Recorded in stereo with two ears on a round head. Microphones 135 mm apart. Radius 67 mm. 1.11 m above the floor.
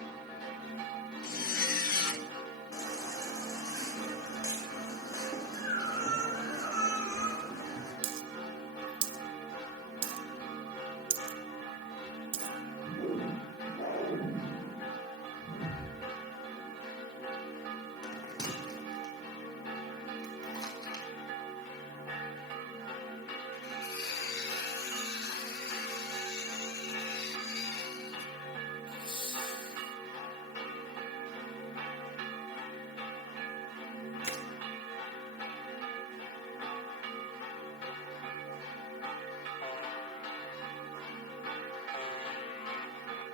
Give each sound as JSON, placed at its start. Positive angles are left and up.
{"t": 1.2, "sound": "a zipper", "side_deg": 70, "distance_m": 1.5}
{"t": 2.7, "sound": "a baby crying", "side_deg": 25, "distance_m": 4.5}
{"t": 8.0, "sound": "a dropped coin", "side_deg": -35, "distance_m": 1.6}
{"t": 12.9, "sound": "a whoosh", "side_deg": 55, "distance_m": 9.0}
{"t": 18.0, "sound": "a bell", "side_deg": 30, "distance_m": 4.0}
{"t": 23.5, "sound": "cutlery clinking", "side_deg": 70, "distance_m": 0.9}
{"t": 28.9, "sound": "laughter", "side_deg": 35, "distance_m": 2.0}
{"t": 34.2, "sound": "crushing", "side_deg": 40, "distance_m": 1.5}
{"t": 39.6, "sound": "a buzzer", "side_deg": 35, "distance_m": 0.8}